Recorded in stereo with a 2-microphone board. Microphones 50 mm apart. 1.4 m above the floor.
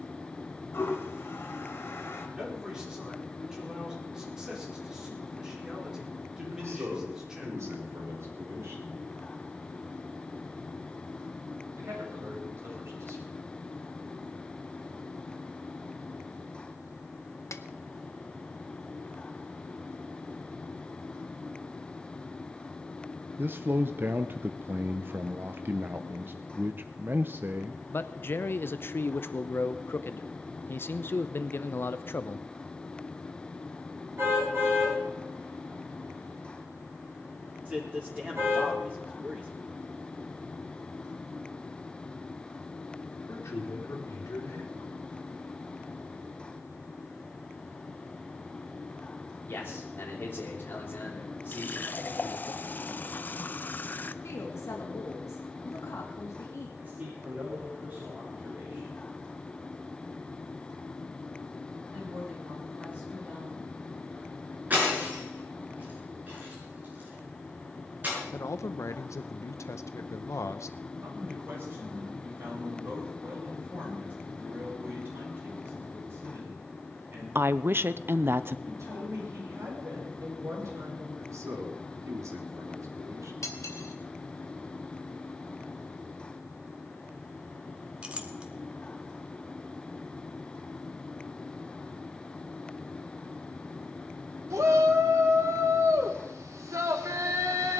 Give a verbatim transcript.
No free society which allows successors to superficiality diminishes this chance. For an explanation. We haven't heard intelligence. This flows down to the plain from lofty mountains, which men say... But Jerry is a tree which will grow crooked. He seems to have been giving a lot of trouble. This damn dog is worrisome. Gertrude and her injured hand. Yes, and at his age, Alexander sees him. Field cellar walls. Look up into the east. Seek for no more personal observation. And more than one Christ Madame. Had all the writings of the New Testament been lost? Come to question, we found them both well informed as to the railway timetables of the vicinity. And I wish it, and that's a... He told me he had been at one time. If so, he was in for an explanation.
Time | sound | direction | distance
0.7 | a toilet flushing | 50° left (ahead or behind) | 2 m
2.4 | a man speaking | 10° right (ahead or behind) | 5 m
6.5 | a man speaking | 60° right (ahead or behind) | 6 m
11.8 | a man speaking | 55° right (ahead or behind) | 6 m
17.5 | a snare drum | 65° left (ahead or behind) | 0.9 m
23.4 | a man speaking | 45° right (ahead or behind) | 0.5 m
27.9 | a man speaking | 45° left (ahead or behind) | 0.6 m
34.2 | a car horn | 45° right (ahead or behind) | 7 m
37.6 | a man speaking | 25° right (ahead or behind) | 2 m
43.3 | a man speaking | 65° left (ahead or behind) | 3.5 m
49.5 | a man speaking | 45° left (ahead or behind) | 3 m
51.5 | a running tap | 35° left (ahead or behind) | 0.6 m
54.2 | a woman speaking | 70° left (ahead or behind) | 2.5 m
56.8 | a man speaking | 30° right (ahead or behind) | 3.5 m
61.9 | a woman speaking | 35° right (ahead or behind) | 9.5 m
64.7 | breaking glass | 35° right (ahead or behind) | 6 m
68.3 | a man speaking | 70° left (ahead or behind) | 0.8 m
71.0 | a man speaking | 40° right (ahead or behind) | 9 m
77.3 | a woman speaking | 50° right (ahead or behind) | 0.6 m
78.7 | a woman speaking | 70° right (ahead or behind) | 7.5 m
81.2 | a man speaking | 75° right (ahead or behind) | 2.5 m
83.4 | cutlery clinking | 75° left (ahead or behind) | 2.5 m
88.0 | a clink | 20° right (ahead or behind) | 1.4 m
94.5 | a shout | 85° right | 1.8 m